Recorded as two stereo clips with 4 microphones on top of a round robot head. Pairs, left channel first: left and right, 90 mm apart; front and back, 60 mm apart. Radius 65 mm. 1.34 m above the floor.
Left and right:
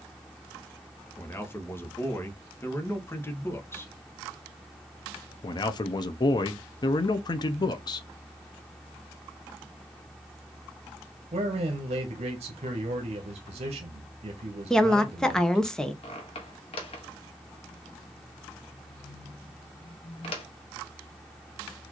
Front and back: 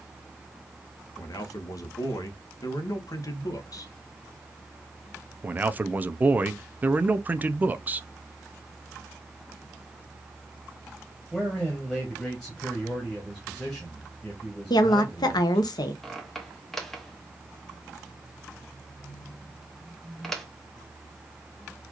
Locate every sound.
1.2 s a man speaking: 25° left, 1.0 m
5.4 s a man speaking: 125° left, 0.6 m
11.3 s a man speaking: 85° right, 0.8 m
14.7 s a woman speaking: 5° left, 0.8 m
16.0 s a squeak: 85° left, 1.0 m